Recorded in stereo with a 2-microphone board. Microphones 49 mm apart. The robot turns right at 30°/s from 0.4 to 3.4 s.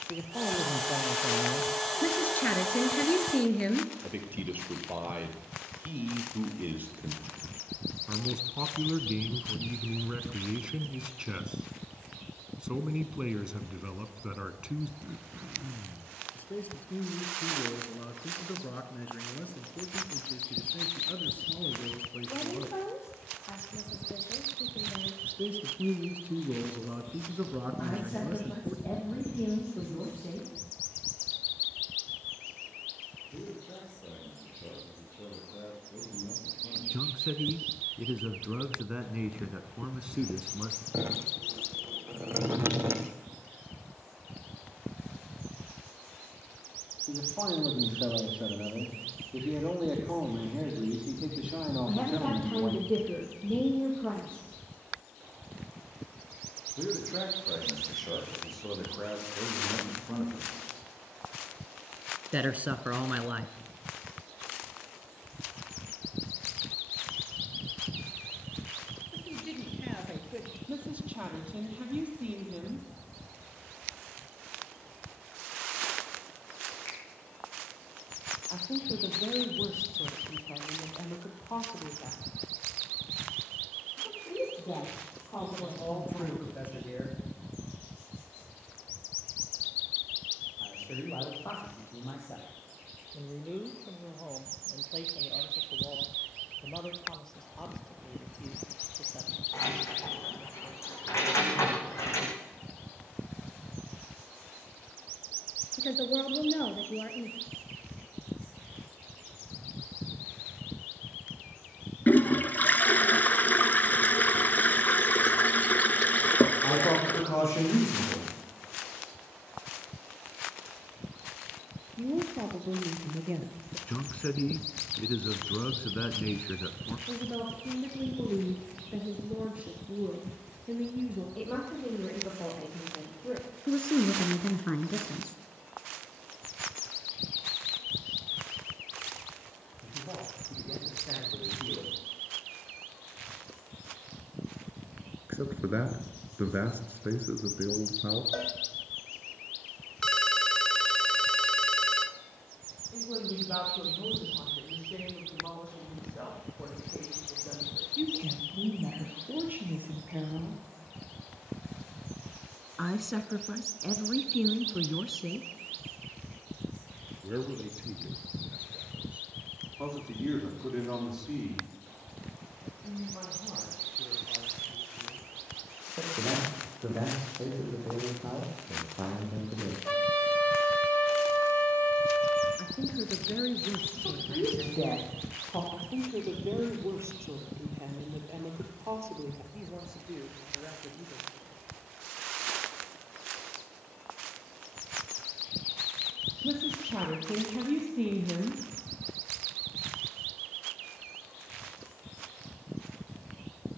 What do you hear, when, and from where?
0.1 s a man speaking: 175° right, 3 m; by 1.7 s 135° right, 3 m
2.0 s a woman speaking: 115° left, 2 m; by 3.9 s 155° left, 2 m
4.0 s a man speaking: 40° right (ahead or behind), 3 m
8.1 s a man speaking: 20° right (ahead or behind), 1.3 m
15.0 s throat clearing: 35° right (ahead or behind), 1.8 m
16.4 s a man speaking: 40° left (ahead or behind), 2 m
22.3 s a woman speaking: 70° left (ahead or behind), 4 m
25.2 s a man speaking: 30° right (ahead or behind), 1.9 m
27.8 s a woman speaking: 30° left (ahead or behind), 9 m
33.3 s a man speaking: 60° left (ahead or behind), 4.5 m
36.9 s a man speaking: 20° right (ahead or behind), 1.1 m
40.9 s dripping: 60° right (ahead or behind), 2.5 m
47.1 s a man speaking: 15° right (ahead or behind), 5 m
51.9 s a woman speaking: 20° left (ahead or behind), 4 m
56.8 s a man speaking: 5° left (ahead or behind), 7 m
62.3 s a man speaking: 35° right (ahead or behind), 1.4 m
69.1 s a woman speaking: 5° right (ahead or behind), 3 m
70.7 s a woman speaking: 25° right (ahead or behind), 4.5 m
76.8 s a finger snap: 70° left (ahead or behind), 7.5 m
78.5 s a woman speaking: 75° left (ahead or behind), 4 m
84.0 s a woman speaking: 55° left (ahead or behind), 8.5 m
85.6 s a man speaking: 40° left (ahead or behind), 9 m
90.6 s a man speaking: 75° left (ahead or behind), 5 m
93.1 s a man speaking: 10° left (ahead or behind), 2.5 m
99.5 s keys jangling: 70° left (ahead or behind), 8 m
105.8 s a woman speaking: 50° left (ahead or behind), 2 m
112.1 s a toilet flushing: 40° left (ahead or behind), 0.9 m
116.6 s a man speaking: 80° left, 8 m
122.0 s a woman speaking: 45° right (ahead or behind), 2.5 m
123.9 s a man speaking: 30° left (ahead or behind), 1.2 m
127.1 s a woman speaking: 30° right (ahead or behind), 3 m
131.3 s a woman speaking: 10° left (ahead or behind), 5 m
133.7 s a woman speaking: 20° left (ahead or behind), 1.8 m
139.8 s a man speaking: 40° right (ahead or behind), 7.5 m
145.3 s a man speaking: 45° right (ahead or behind), 2 m
148.3 s a cowbell: 15° left (ahead or behind), 5.5 m
150.0 s a ringtone: 15° left (ahead or behind), 0.9 m
152.9 s a woman speaking: 20° left (ahead or behind), 7 m
158.0 s a woman speaking: 40° right (ahead or behind), 3.5 m
162.8 s a woman speaking: 5° right (ahead or behind), 1.2 m
167.2 s a man speaking: 25° right (ahead or behind), 2 m
169.8 s a man speaking: centre (ahead or behind), 6.5 m
172.6 s a man speaking: 20° right (ahead or behind), 5 m
175.9 s a man speaking: 30° right (ahead or behind), 6 m
179.8 s a trumpet: 35° left (ahead or behind), 6 m
182.6 s a woman speaking: 45° left (ahead or behind), 2.5 m
184.0 s a woman speaking: 70° left (ahead or behind), 6.5 m
185.7 s a woman speaking: 70° right (ahead or behind), 4 m
189.5 s a man speaking: 15° right (ahead or behind), 3 m
196.4 s a woman speaking: 15° right (ahead or behind), 3.5 m